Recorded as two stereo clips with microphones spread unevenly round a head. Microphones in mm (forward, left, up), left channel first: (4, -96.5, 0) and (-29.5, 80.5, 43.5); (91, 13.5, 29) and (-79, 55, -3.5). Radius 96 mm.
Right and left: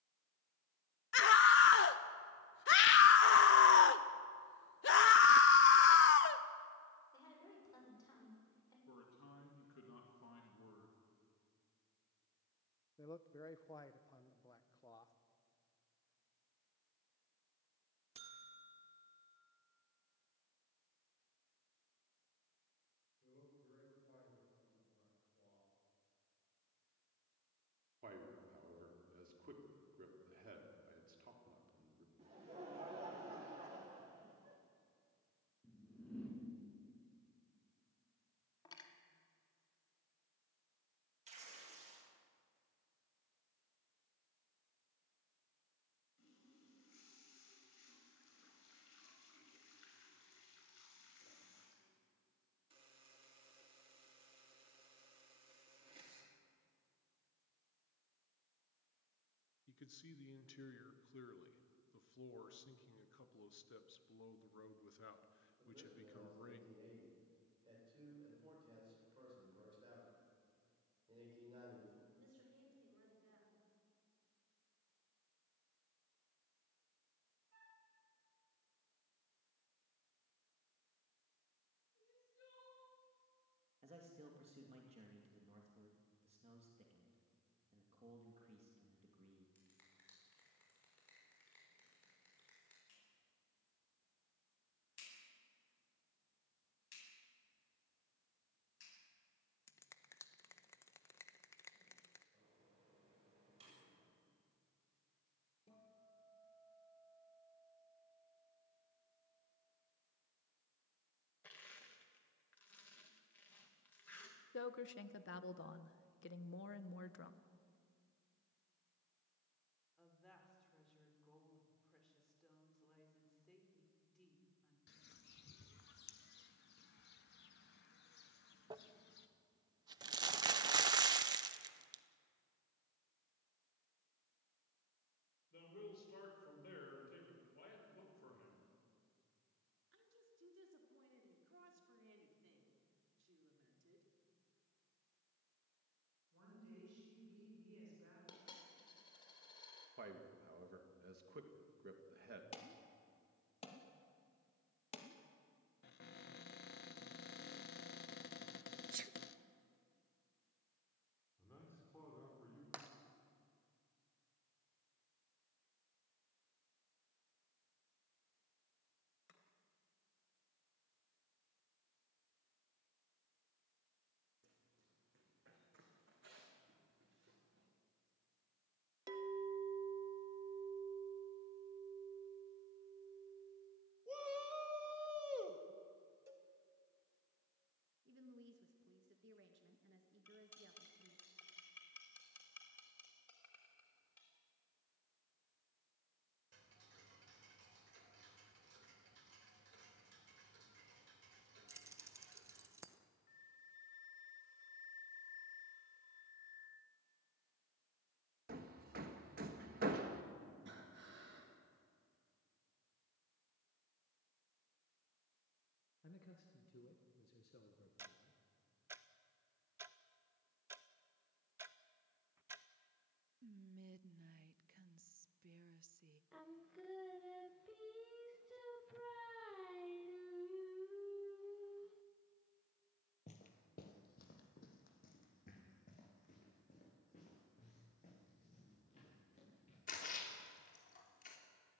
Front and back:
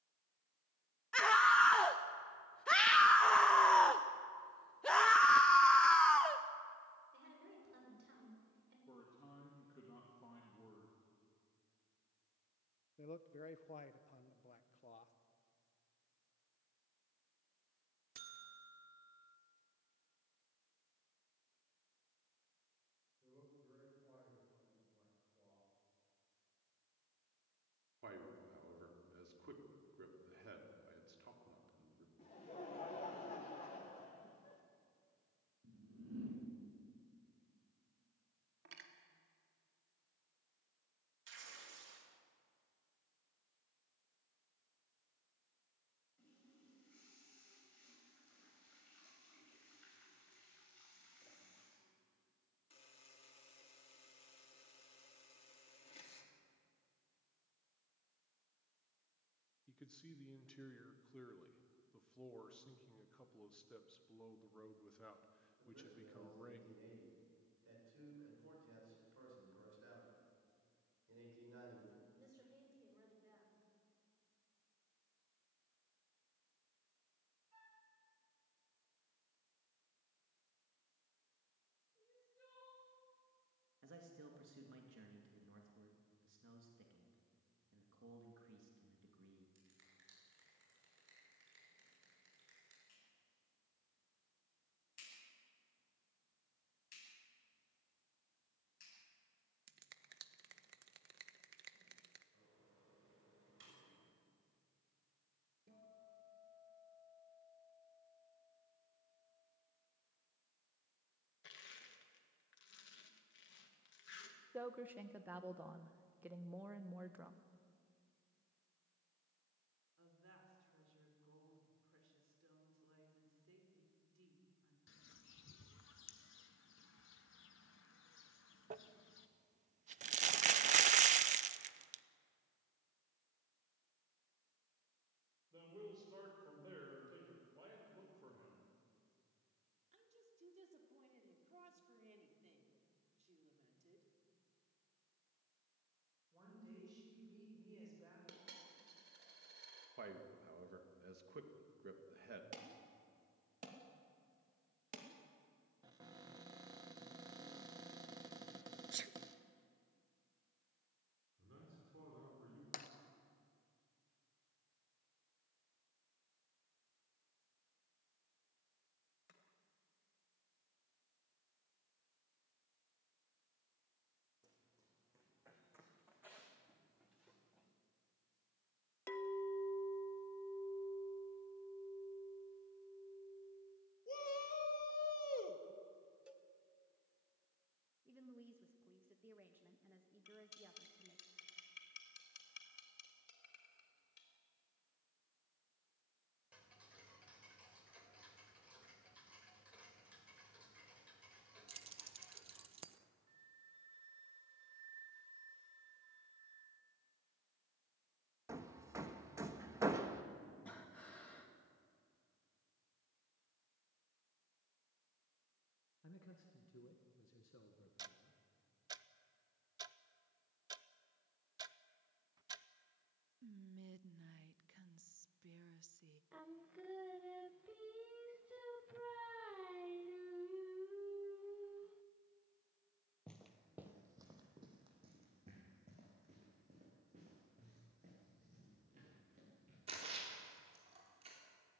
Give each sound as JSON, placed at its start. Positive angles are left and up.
{"t": 1.1, "sound": "a scream", "azimuth_deg": -85, "distance_m": 0.6}
{"t": 7.1, "sound": "a woman speaking", "azimuth_deg": -150, "distance_m": 7.5}
{"t": 8.9, "sound": "a man speaking", "azimuth_deg": -85, "distance_m": 2.5}
{"t": 13.0, "sound": "a man speaking", "azimuth_deg": 0, "distance_m": 0.9}
{"t": 18.1, "sound": "a buzzer", "azimuth_deg": 135, "distance_m": 1.9}
{"t": 23.2, "sound": "a man speaking", "azimuth_deg": -115, "distance_m": 9.0}
{"t": 28.0, "sound": "a man speaking", "azimuth_deg": 140, "distance_m": 3.5}
{"t": 32.2, "sound": "laughter", "azimuth_deg": 40, "distance_m": 1.8}
{"t": 35.6, "sound": "a whoosh", "azimuth_deg": -170, "distance_m": 5.0}
{"t": 38.6, "sound": "cutlery clinking", "azimuth_deg": -155, "distance_m": 1.9}
{"t": 41.3, "sound": "tearing paper", "azimuth_deg": 155, "distance_m": 3.5}
{"t": 46.2, "sound": "a running tap", "azimuth_deg": -95, "distance_m": 6.0}
{"t": 52.7, "sound": "a buzzer", "azimuth_deg": 40, "distance_m": 3.0}
{"t": 59.7, "sound": "a man speaking", "azimuth_deg": -100, "distance_m": 1.4}
{"t": 65.6, "sound": "a man speaking", "azimuth_deg": 165, "distance_m": 8.5}
{"t": 72.1, "sound": "a woman speaking", "azimuth_deg": 95, "distance_m": 10.0}
{"t": 77.5, "sound": "a flute", "azimuth_deg": 115, "distance_m": 9.0}
{"t": 82.0, "sound": "crying", "azimuth_deg": -95, "distance_m": 8.5}
{"t": 83.8, "sound": "a man speaking", "azimuth_deg": 155, "distance_m": 2.5}
{"t": 89.5, "sound": "a finger snap", "azimuth_deg": -160, "distance_m": 6.5}
{"t": 92.9, "sound": "a clap", "azimuth_deg": -60, "distance_m": 9.5}
{"t": 99.7, "sound": "a finger snap", "azimuth_deg": -165, "distance_m": 1.0}
{"t": 102.3, "sound": "a microwave", "azimuth_deg": 160, "distance_m": 8.0}
{"t": 105.7, "sound": "a guitar", "azimuth_deg": -140, "distance_m": 5.5}
{"t": 111.4, "sound": "crushing", "azimuth_deg": 5, "distance_m": 2.5}
{"t": 114.5, "sound": "a woman speaking", "azimuth_deg": -105, "distance_m": 1.1}
{"t": 120.0, "sound": "a woman speaking", "azimuth_deg": -170, "distance_m": 5.0}
{"t": 124.9, "sound": "a bird", "azimuth_deg": -40, "distance_m": 1.3}
{"t": 128.7, "sound": "crumpling", "azimuth_deg": 130, "distance_m": 0.6}
{"t": 135.5, "sound": "a man speaking", "azimuth_deg": -120, "distance_m": 6.0}
{"t": 139.9, "sound": "a woman speaking", "azimuth_deg": 115, "distance_m": 3.5}
{"t": 146.3, "sound": "a woman speaking", "azimuth_deg": 95, "distance_m": 8.5}
{"t": 148.3, "sound": "a dropped coin", "azimuth_deg": -150, "distance_m": 3.0}
{"t": 150.0, "sound": "a man speaking", "azimuth_deg": 135, "distance_m": 2.5}
{"t": 152.5, "sound": "an alarm", "azimuth_deg": -140, "distance_m": 2.5}
{"t": 155.8, "sound": "a cupboard door", "azimuth_deg": -120, "distance_m": 0.9}
{"t": 158.9, "sound": "a sneeze", "azimuth_deg": 145, "distance_m": 1.0}
{"t": 161.4, "sound": "a man speaking", "azimuth_deg": -160, "distance_m": 5.5}
{"t": 162.7, "sound": "tapping", "azimuth_deg": 20, "distance_m": 1.1}
{"t": 169.3, "sound": "chopping", "azimuth_deg": -40, "distance_m": 3.0}
{"t": 174.4, "sound": "running footsteps", "azimuth_deg": 95, "distance_m": 4.5}
{"t": 179.1, "sound": "a clink", "azimuth_deg": 50, "distance_m": 1.2}
{"t": 184.1, "sound": "a shout", "azimuth_deg": 20, "distance_m": 2.0}
{"t": 186.3, "sound": "a cowbell", "azimuth_deg": 70, "distance_m": 1.5}
{"t": 188.1, "sound": "a woman speaking", "azimuth_deg": 85, "distance_m": 1.7}
{"t": 190.2, "sound": "cutlery clinking", "azimuth_deg": 5, "distance_m": 4.0}
{"t": 196.5, "sound": "ticking", "azimuth_deg": 80, "distance_m": 3.5}
{"t": 201.7, "sound": "keys jangling", "azimuth_deg": 120, "distance_m": 0.8}
{"t": 203.3, "sound": "a flute", "azimuth_deg": -130, "distance_m": 1.0}
{"t": 208.5, "sound": "hammering", "azimuth_deg": 90, "distance_m": 1.5}
{"t": 210.7, "sound": "breathing", "azimuth_deg": 70, "distance_m": 3.0}
{"t": 216.0, "sound": "a man speaking", "azimuth_deg": -40, "distance_m": 1.7}
{"t": 218.0, "sound": "ticking", "azimuth_deg": 100, "distance_m": 0.5}
{"t": 223.4, "sound": "whispering", "azimuth_deg": 145, "distance_m": 0.5}
{"t": 226.3, "sound": "singing", "azimuth_deg": 70, "distance_m": 0.8}
{"t": 233.3, "sound": "footsteps", "azimuth_deg": -50, "distance_m": 1.8}
{"t": 239.9, "sound": "a splash", "azimuth_deg": -130, "distance_m": 3.5}